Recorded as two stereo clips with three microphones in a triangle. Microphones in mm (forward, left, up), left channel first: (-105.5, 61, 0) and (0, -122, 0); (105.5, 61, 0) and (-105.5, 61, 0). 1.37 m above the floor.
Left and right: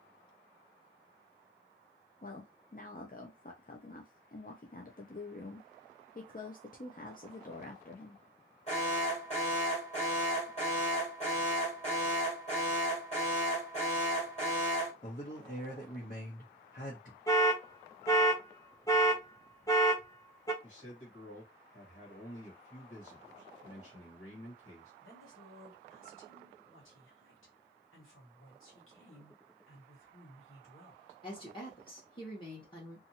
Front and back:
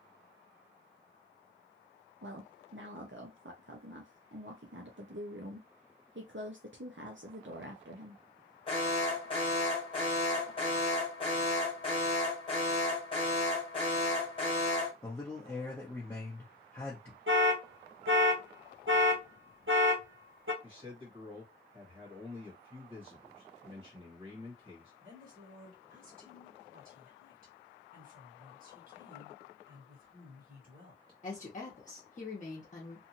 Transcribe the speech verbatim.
Well, now I'll go, thought Kalganov, and walking out of the blue room, he closed the two halves of the door after him. The little air that remained had to... He said the girl had had only a few visitors, mentioning Raymond Case. Then this lord asked him what he hight, and from whence he came, and with whom he dwelt. As to Athos, he remained un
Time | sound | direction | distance
2.2 | a woman speaking | 165° left | 0.5 m
8.7 | an alarm | 65° left | 1.4 m
15.0 | a man speaking | 80° left | 0.8 m
17.3 | an alarm | 165° right | 0.8 m
20.6 | a man speaking | 115° left | 1.3 m
25.0 | a woman speaking | 135° left | 1.5 m
31.2 | a woman speaking | 55° left | 0.9 m